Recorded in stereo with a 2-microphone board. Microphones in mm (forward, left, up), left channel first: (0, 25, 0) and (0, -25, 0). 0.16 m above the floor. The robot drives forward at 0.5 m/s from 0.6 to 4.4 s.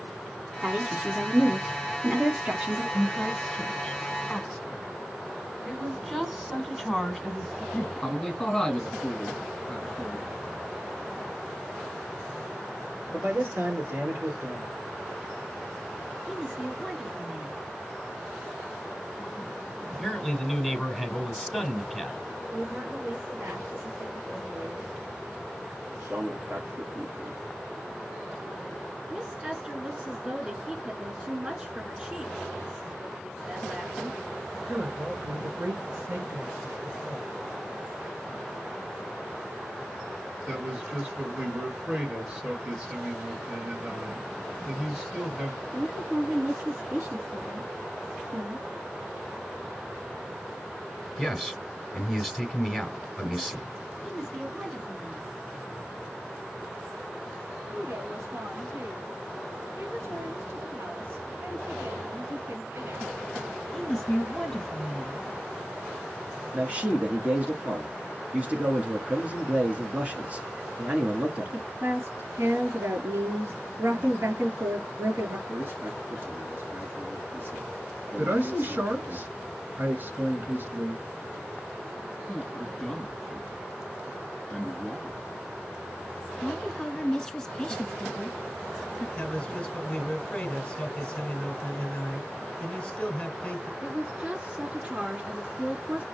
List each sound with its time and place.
0.6 s a woman speaking: 30° right (ahead or behind), 1.8 m
2.9 s a woman speaking: 10° left (ahead or behind), 1.0 m
5.7 s a woman speaking: 5° right (ahead or behind), 1.5 m
7.7 s a man speaking: 10° left (ahead or behind), 1.8 m
13.1 s a man speaking: 60° right (ahead or behind), 2.5 m
16.3 s a woman speaking: 15° right (ahead or behind), 1.7 m
19.9 s a man speaking: centre (ahead or behind), 1.1 m
22.5 s a woman speaking: 60° right (ahead or behind), 3.5 m
25.9 s a man speaking: 50° right (ahead or behind), 3 m
29.1 s a woman speaking: 20° right (ahead or behind), 1.7 m
34.7 s a man speaking: 55° right (ahead or behind), 2 m
40.5 s a man speaking: 25° right (ahead or behind), 3 m
45.7 s a woman speaking: 45° right (ahead or behind), 3.5 m
51.2 s a man speaking: 5° right (ahead or behind), 1.2 m
54.0 s a woman speaking: 10° right (ahead or behind), 1.6 m
57.7 s a woman speaking: 70° right (ahead or behind), 3.5 m
63.7 s a woman speaking: centre (ahead or behind), 3 m
66.5 s a man speaking: 30° right (ahead or behind), 1.7 m
71.5 s a woman speaking: 65° right (ahead or behind), 4 m
75.5 s a man speaking: 60° right (ahead or behind), 3 m
78.2 s a man speaking: 50° right (ahead or behind), 2 m
82.3 s a man speaking: 5° left (ahead or behind), 2.5 m
86.4 s a woman speaking: 10° left (ahead or behind), 1.6 m
89.2 s a man speaking: 20° left (ahead or behind), 1.1 m
93.8 s a woman speaking: 35° right (ahead or behind), 1.7 m